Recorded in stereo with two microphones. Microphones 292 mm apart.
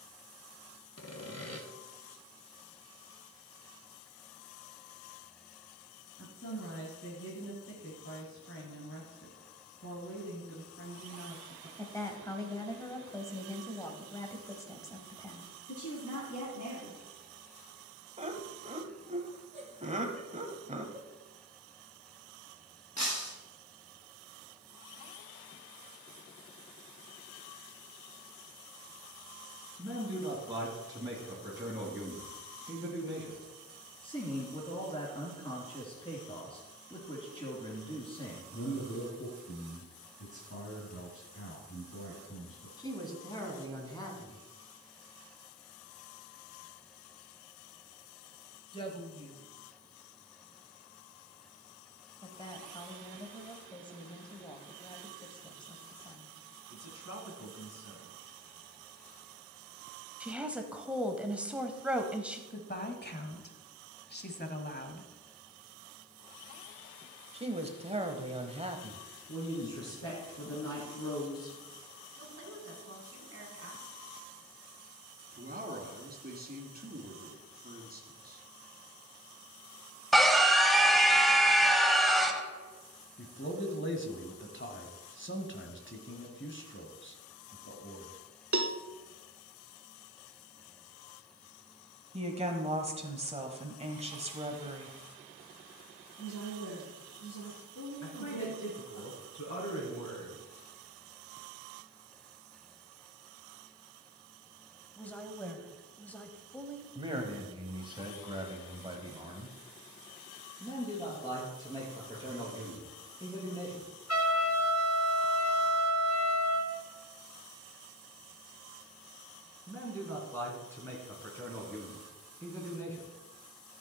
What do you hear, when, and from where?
1.0 s sawing: 55° left (ahead or behind), 1.3 m
6.2 s a woman speaking: 45° left (ahead or behind), 1.8 m
11.8 s a woman speaking: 10° left (ahead or behind), 1.6 m
15.7 s a woman speaking: 65° left (ahead or behind), 5 m
18.2 s laughter: 20° right (ahead or behind), 1.2 m
23.0 s breaking glass: 60° left (ahead or behind), 3.5 m
29.8 s a man speaking: 10° right (ahead or behind), 2.5 m
34.0 s a man speaking: 15° left (ahead or behind), 2.5 m
38.5 s a man speaking: 45° left (ahead or behind), 1.9 m
42.8 s a man speaking: 15° left (ahead or behind), 2.5 m
48.7 s a woman speaking: 15° left (ahead or behind), 1.5 m
52.2 s a woman speaking: 15° left (ahead or behind), 1.5 m
56.7 s a man speaking: 55° left (ahead or behind), 2.5 m
60.2 s a woman speaking: 5° right (ahead or behind), 1.0 m
62.5 s a woman speaking: 35° left (ahead or behind), 1.2 m
67.3 s a man speaking: 20° right (ahead or behind), 0.9 m
69.3 s a woman speaking: 55° left (ahead or behind), 3.5 m
72.2 s a woman speaking: 45° right (ahead or behind), 2.5 m
75.3 s a man speaking: 30° right (ahead or behind), 2 m
80.1 s a scream: centre (ahead or behind), 0.9 m
83.2 s a man speaking: 40° left (ahead or behind), 1.4 m
88.5 s a cowbell: 65° right (ahead or behind), 0.7 m
92.1 s a woman speaking: 20° right (ahead or behind), 1.1 m
96.2 s a woman speaking: 55° left (ahead or behind), 4.5 m
98.0 s a man speaking: 70° left (ahead or behind), 4.5 m
105.0 s a woman speaking: 5° left (ahead or behind), 1.2 m
107.0 s a man speaking: 15° right (ahead or behind), 1.6 m
110.6 s a man speaking: 15° left (ahead or behind), 5 m
114.1 s a trumpet: 55° left (ahead or behind), 2 m
119.7 s a man speaking: 10° left (ahead or behind), 3 m